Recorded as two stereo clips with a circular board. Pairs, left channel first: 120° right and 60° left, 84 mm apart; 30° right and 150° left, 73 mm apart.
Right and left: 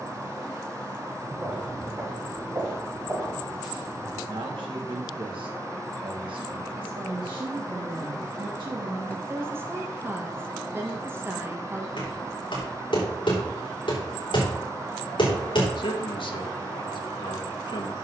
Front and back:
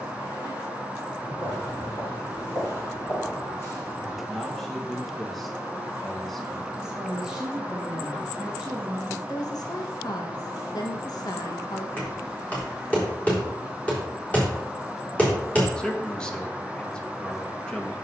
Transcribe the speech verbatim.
Now she requests a response. Exploration of the world at dawn. There was a slight pause, then with the sky held wait. Certainly, sir, answered Philip.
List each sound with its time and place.
1.3 s footsteps: straight ahead, 5.5 m; by 4.2 s 20° left, 6 m
4.3 s a man speaking: 55° left, 1.9 m
6.8 s a woman speaking: 70° left, 2.5 m
9.3 s a woman speaking: 5° right, 1.4 m
12.0 s knocking: 100° right, 4 m
15.8 s a man speaking: 110° right, 1.4 m